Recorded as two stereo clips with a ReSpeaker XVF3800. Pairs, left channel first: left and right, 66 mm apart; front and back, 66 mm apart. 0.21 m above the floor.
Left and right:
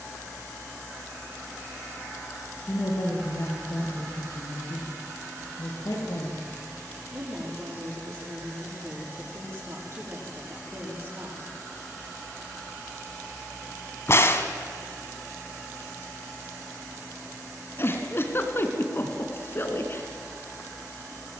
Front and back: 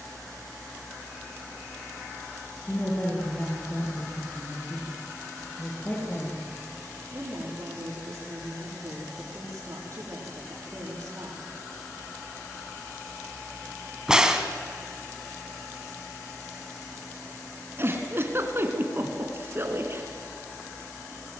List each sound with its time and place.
2.7 s a woman speaking: 65° left, 5 m
7.1 s a woman speaking: 135° right, 9 m
14.1 s a crack: 105° left, 1.8 m
17.8 s a giggle: 135° left, 2.5 m